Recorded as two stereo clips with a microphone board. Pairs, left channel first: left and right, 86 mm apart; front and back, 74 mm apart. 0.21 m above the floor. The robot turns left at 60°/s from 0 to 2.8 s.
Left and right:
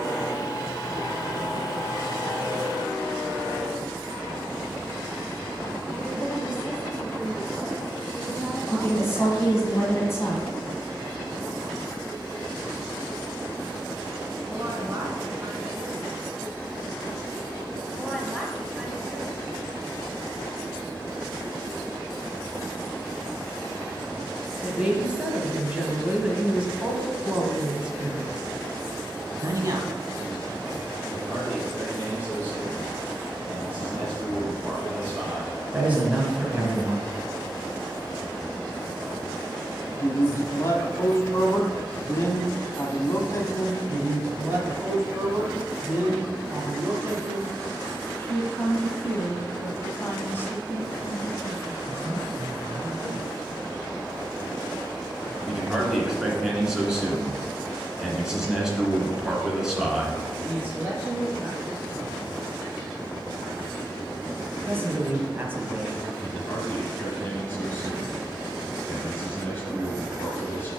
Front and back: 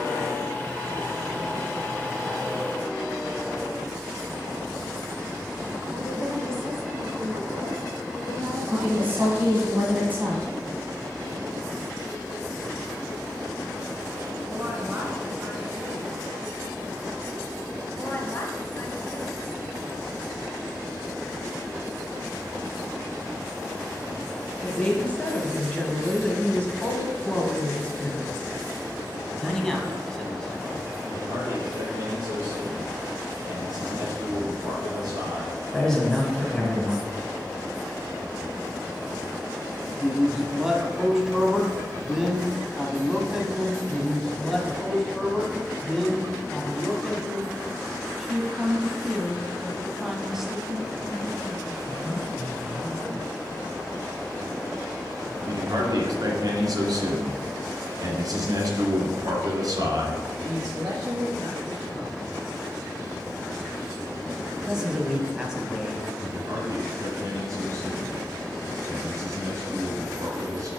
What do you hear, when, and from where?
5.9 s a woman speaking: 160° right, 1.5 m
8.7 s a woman speaking: 130° left, 1.7 m
14.5 s a woman speaking: 120° right, 2.5 m
18.0 s a woman speaking: straight ahead, 1.2 m
24.6 s a woman speaking: 35° right, 1.3 m
29.4 s a man speaking: 80° right, 1.3 m
31.0 s a man speaking: 150° right, 3 m
35.7 s a man speaking: 70° right, 1.3 m
40.0 s a man speaking: 105° left, 1.1 m
43.9 s a man speaking: 75° right, 1.7 m
48.2 s a woman speaking: 100° left, 1.1 m
51.8 s a man speaking: 70° right, 2.5 m
55.5 s a man speaking: 170° right, 2 m
60.4 s a man speaking: 155° right, 2.5 m
64.7 s a man speaking: 110° right, 1.2 m
66.2 s a man speaking: 160° left, 2 m